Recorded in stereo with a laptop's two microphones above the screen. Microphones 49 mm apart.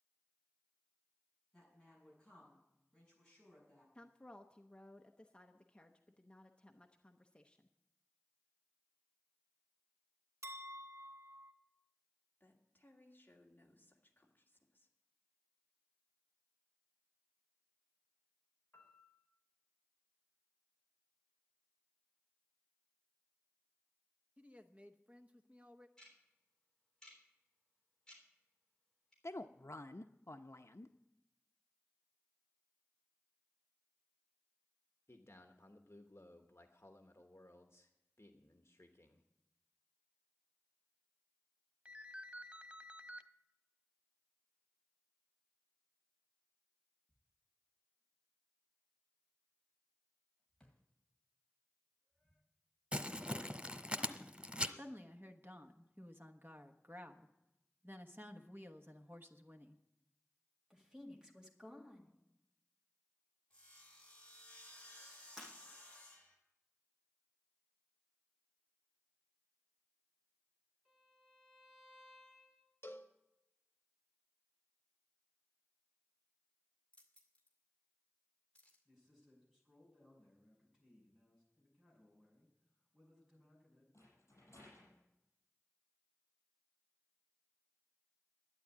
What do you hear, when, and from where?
1.5 s a woman speaking: 15° left (ahead or behind), 7.5 m
4.0 s a woman speaking: 20° left (ahead or behind), 0.7 m
10.4 s a clink: 80° right, 1.7 m
12.4 s a woman speaking: 40° left (ahead or behind), 2.5 m
18.7 s a piano: 55° left (ahead or behind), 2.5 m
24.4 s a man speaking: 30° right (ahead or behind), 0.8 m
26.0 s ticking: 15° left (ahead or behind), 3.5 m
29.2 s a woman speaking: 65° left (ahead or behind), 0.6 m
35.1 s a man speaking: 60° left (ahead or behind), 1.1 m
41.9 s a ringtone: 25° right (ahead or behind), 0.9 m
47.1 s a thud: 15° left (ahead or behind), 2.0 m
52.9 s crumpling: 25° right (ahead or behind), 1.1 m
54.8 s a woman speaking: 45° right (ahead or behind), 1.1 m
60.7 s a woman speaking: 15° right (ahead or behind), 2 m
63.5 s sawing: 20° left (ahead or behind), 3 m
65.4 s breaking glass: 5° right (ahead or behind), 6 m
70.8 s a violin: 15° right (ahead or behind), 4.5 m
72.8 s a cowbell: 50° left (ahead or behind), 1.2 m
76.9 s keys jangling: 25° left (ahead or behind), 2 m
78.8 s a man speaking: 5° right (ahead or behind), 6 m
83.9 s a rattle: 65° left (ahead or behind), 7 m